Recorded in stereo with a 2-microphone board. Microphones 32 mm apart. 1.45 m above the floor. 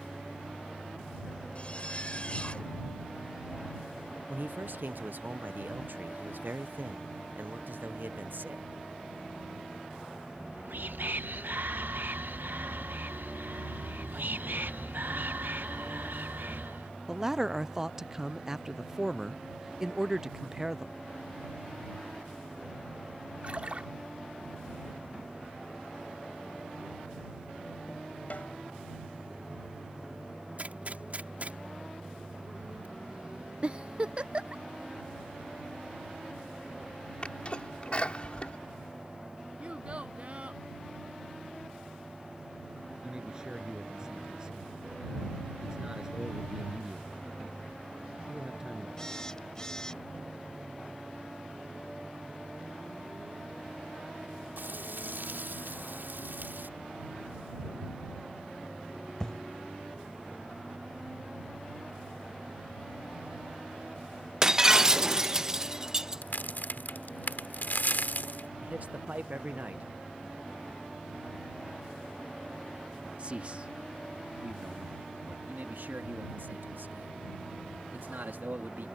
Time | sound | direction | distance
1.6 | a zipper | 40° left (ahead or behind) | ?
4.3 | a man speaking | 75° right (ahead or behind) | ?
10.3 | whispering | 80° right | ?
17.1 | a man speaking | 15° right (ahead or behind) | ?
23.4 | a splash | 40° right (ahead or behind) | ?
28.3 | a snare drum | 50° left (ahead or behind) | ?
30.6 | a gunshot | 50° right (ahead or behind) | ?
33.6 | a giggle | 35° right (ahead or behind) | ?
37.2 | a sneeze | 35° left (ahead or behind) | ?
39.6 | a child speaking | 40° right (ahead or behind) | ?
43.0 | a man speaking | 20° right (ahead or behind) | ?
49.0 | a phone buzzing | 20° left (ahead or behind) | ?
54.6 | frying | 85° right | ?
59.2 | an explosion | 20° left (ahead or behind) | ?
64.4 | breaking glass | 20° right (ahead or behind) | ?
66.2 | a crack | 70° left (ahead or behind) | ?
68.6 | a man speaking | 55° right (ahead or behind) | ?
73.2 | a man speaking | 40° right (ahead or behind) | ?
75.5 | a man speaking | 85° right | ?